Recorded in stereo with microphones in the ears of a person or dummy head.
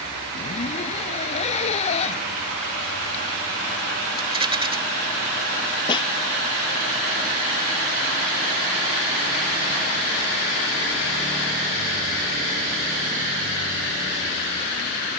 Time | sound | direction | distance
0.3 | a zipper | 35° left (ahead or behind) | ?
4.2 | a rattle | 25° right (ahead or behind) | ?
5.9 | a snare drum | 25° left (ahead or behind) | ?